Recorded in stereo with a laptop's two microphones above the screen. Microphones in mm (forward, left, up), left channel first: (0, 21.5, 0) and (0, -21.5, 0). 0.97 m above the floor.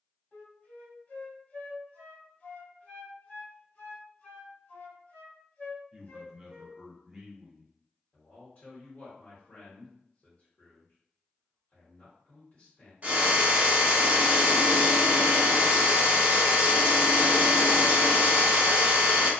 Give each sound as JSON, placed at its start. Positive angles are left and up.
{"t": 0.3, "sound": "a flute", "side_deg": 35, "distance_m": 1.2}
{"t": 5.9, "sound": "a man speaking", "side_deg": -10, "distance_m": 0.6}
{"t": 8.1, "sound": "a man speaking", "side_deg": 30, "distance_m": 1.0}
{"t": 13.0, "sound": "a drill", "side_deg": -35, "distance_m": 0.6}